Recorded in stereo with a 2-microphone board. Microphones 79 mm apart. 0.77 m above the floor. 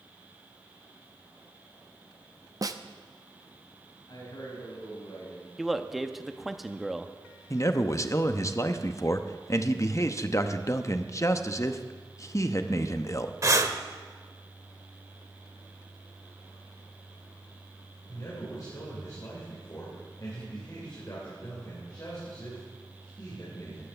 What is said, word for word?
He look, gave to the Quentin girl. He never was ill in his life before, and he behaves to Doctor Duncan just as if he had made him ill. He never was ill in his life before, and he behaves to Doctor Duncan just as if he had made him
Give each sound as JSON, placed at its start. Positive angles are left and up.
{"t": 2.6, "sound": "a snare drum", "side_deg": -45, "distance_m": 0.6}
{"t": 4.1, "sound": "a man speaking", "side_deg": 60, "distance_m": 6.5}
{"t": 5.6, "sound": "a man speaking", "side_deg": 0, "distance_m": 0.7}
{"t": 7.5, "sound": "a man speaking", "side_deg": 40, "distance_m": 0.7}
{"t": 13.4, "sound": "breathing", "side_deg": -40, "distance_m": 0.8}
{"t": 18.1, "sound": "a man speaking", "side_deg": 45, "distance_m": 3.5}